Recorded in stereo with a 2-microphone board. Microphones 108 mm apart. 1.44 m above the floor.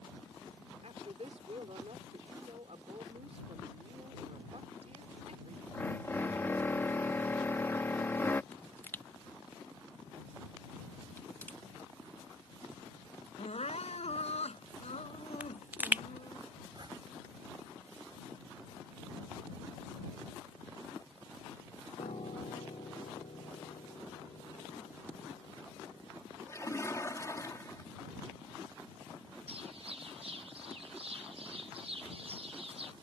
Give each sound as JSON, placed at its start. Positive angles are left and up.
{"t": 0.8, "sound": "a woman speaking", "side_deg": -75}
{"t": 5.7, "sound": "a drill", "side_deg": 20}
{"t": 8.5, "sound": "a pop", "side_deg": 20}
{"t": 13.4, "sound": "crying", "side_deg": 75}
{"t": 15.4, "sound": "a pop", "side_deg": -15}
{"t": 16.7, "sound": "a whoosh", "side_deg": -40}
{"t": 22.0, "sound": "a piano", "side_deg": 80}
{"t": 26.5, "sound": "a splash", "side_deg": 30}
{"t": 29.5, "sound": "a bird", "side_deg": -60}